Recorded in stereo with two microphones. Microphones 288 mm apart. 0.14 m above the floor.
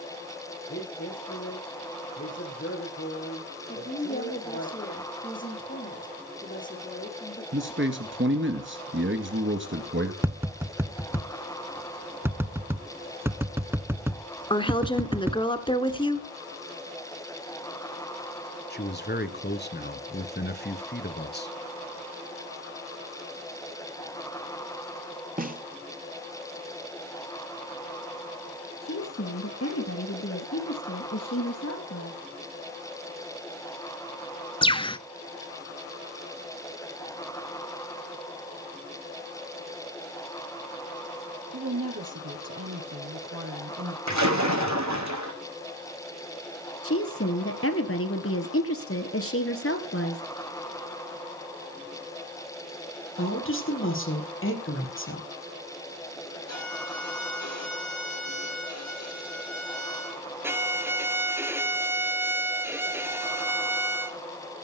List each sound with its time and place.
0.7 s a man speaking: 40° left (ahead or behind), 8 m
3.7 s a woman speaking: 30° left (ahead or behind), 5.5 m
7.5 s a man speaking: 45° right (ahead or behind), 1.9 m
10.2 s tapping: 10° right (ahead or behind), 0.7 m
14.5 s a woman speaking: 15° left (ahead or behind), 1.7 m
18.7 s a man speaking: 35° left (ahead or behind), 1.3 m
25.4 s a snare drum: 30° right (ahead or behind), 1.3 m
28.8 s a woman speaking: 60° left (ahead or behind), 3 m
34.6 s a bird: 20° left (ahead or behind), 0.5 m
41.5 s a woman speaking: 60° right (ahead or behind), 4 m
44.1 s a splash: 70° right (ahead or behind), 4 m
46.8 s a woman speaking: 50° left (ahead or behind), 2.5 m
53.2 s a woman speaking: 45° left (ahead or behind), 4 m
56.5 s a violin: 60° left (ahead or behind), 4.5 m
60.4 s a violin: 10° right (ahead or behind), 0.7 m